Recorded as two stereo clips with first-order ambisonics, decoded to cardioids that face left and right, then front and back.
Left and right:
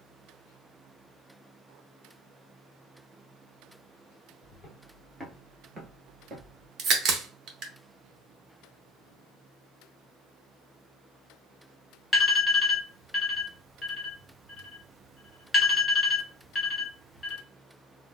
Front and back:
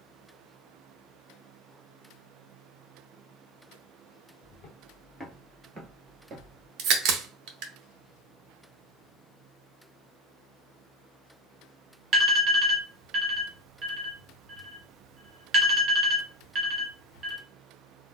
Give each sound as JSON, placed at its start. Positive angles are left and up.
{"t": 4.4, "sound": "footsteps", "azimuth_deg": 25, "distance_m": 0.9}
{"t": 6.8, "sound": "a crack", "azimuth_deg": -145, "distance_m": 0.6}
{"t": 12.1, "sound": "an alarm", "azimuth_deg": 180, "distance_m": 1.3}